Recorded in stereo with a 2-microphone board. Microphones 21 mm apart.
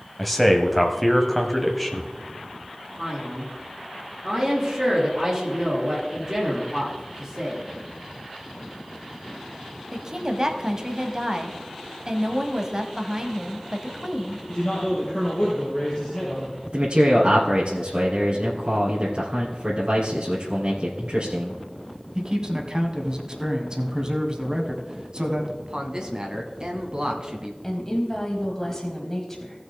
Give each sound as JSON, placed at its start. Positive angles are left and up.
{"t": 0.2, "sound": "a man speaking", "side_deg": 5, "distance_m": 0.9}
{"t": 3.0, "sound": "a man speaking", "side_deg": -20, "distance_m": 4.5}
{"t": 9.9, "sound": "a woman speaking", "side_deg": -30, "distance_m": 1.2}
{"t": 14.5, "sound": "a man speaking", "side_deg": 30, "distance_m": 4.5}
{"t": 16.7, "sound": "a man speaking", "side_deg": -65, "distance_m": 2.5}
{"t": 22.1, "sound": "a man speaking", "side_deg": -40, "distance_m": 2.0}
{"t": 25.6, "sound": "a man speaking", "side_deg": -40, "distance_m": 1.4}
{"t": 27.6, "sound": "a woman speaking", "side_deg": 20, "distance_m": 1.5}